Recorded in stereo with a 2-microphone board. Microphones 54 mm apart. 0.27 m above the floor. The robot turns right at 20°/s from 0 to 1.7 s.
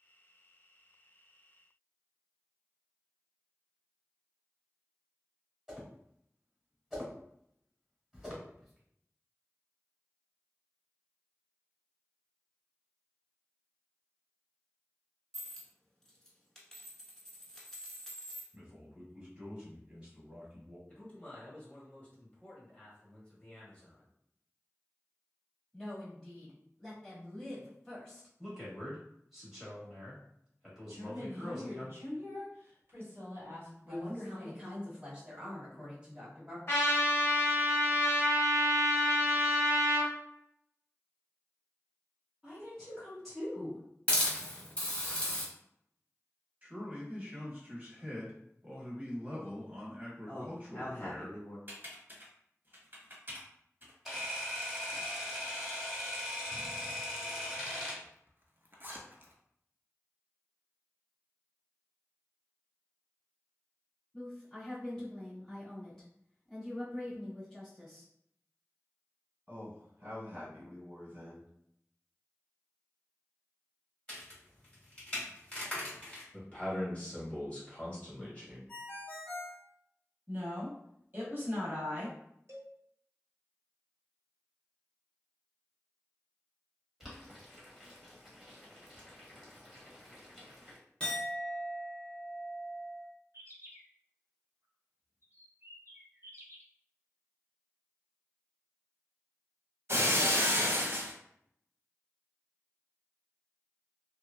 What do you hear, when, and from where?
5.7 s a whoosh: 10° right (ahead or behind), 1.6 m
8.5 s whispering: 5° right (ahead or behind), 1.4 m
15.3 s a dropped coin: 10° left (ahead or behind), 0.9 m
18.5 s a man speaking: 20° right (ahead or behind), 1.3 m
20.9 s a man speaking: 20° left (ahead or behind), 1.2 m
25.7 s a woman speaking: 10° left (ahead or behind), 1.4 m
28.4 s a man speaking: 5° right (ahead or behind), 1.4 m
30.9 s a woman speaking: 40° right (ahead or behind), 1.4 m
33.9 s a woman speaking: 20° right (ahead or behind), 1.6 m
36.7 s a trumpet: 50° left (ahead or behind), 1.4 m
42.4 s a woman speaking: 5° right (ahead or behind), 1.5 m
44.1 s a hiss: 25° left (ahead or behind), 0.8 m
46.6 s a man speaking: 30° right (ahead or behind), 1.2 m
50.3 s a man speaking: 30° left (ahead or behind), 1.0 m
51.7 s typing on a keyboard: 40° right (ahead or behind), 1.2 m
54.0 s a camera shutter: 5° right (ahead or behind), 1.0 m
58.0 s a zipper: 45° right (ahead or behind), 0.6 m
64.1 s a woman speaking: 10° left (ahead or behind), 1.8 m
69.5 s a man speaking: 40° right (ahead or behind), 1.9 m
74.1 s a crack: 20° left (ahead or behind), 1.6 m
76.3 s a man speaking: 25° left (ahead or behind), 1.3 m
78.7 s a ringtone: 30° left (ahead or behind), 0.7 m
80.3 s a woman speaking: 35° right (ahead or behind), 1.4 m
82.5 s a cowbell: 75° right (ahead or behind), 0.7 m
87.0 s boiling: 5° right (ahead or behind), 1.1 m
91.0 s a clink: 15° left (ahead or behind), 0.7 m
93.3 s a bird: 50° right (ahead or behind), 1.3 m
99.9 s breaking glass: 50° right (ahead or behind), 0.5 m